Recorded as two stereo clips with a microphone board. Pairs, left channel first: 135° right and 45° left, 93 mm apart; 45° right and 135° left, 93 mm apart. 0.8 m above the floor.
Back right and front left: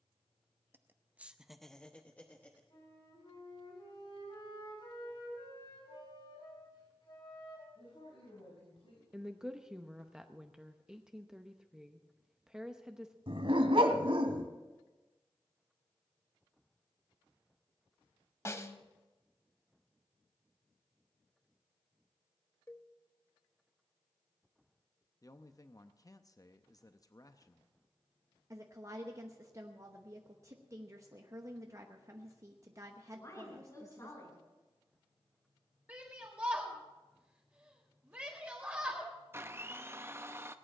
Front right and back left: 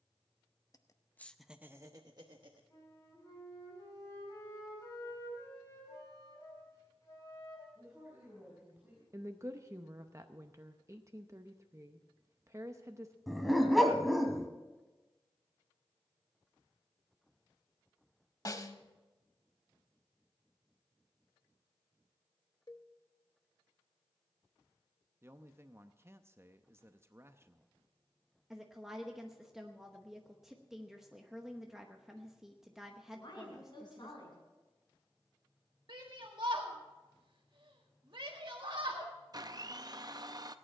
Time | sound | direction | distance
0.7 | laughter | 15° right | 0.9 m
2.7 | a flute | 95° right | 5 m
7.8 | a woman speaking | 155° right | 5.5 m
9.1 | a woman speaking | 125° left | 0.7 m
13.3 | a dog barking | 45° left | 1.4 m
18.4 | a snare drum | 85° right | 0.9 m
22.7 | a cowbell | 80° right | 0.9 m
25.2 | a man speaking | 170° right | 0.6 m
28.5 | a woman speaking | 50° left | 1.0 m
33.1 | a woman speaking | 80° right | 6 m
35.9 | a shout | 115° left | 1.7 m
39.3 | a blender | 105° left | 0.5 m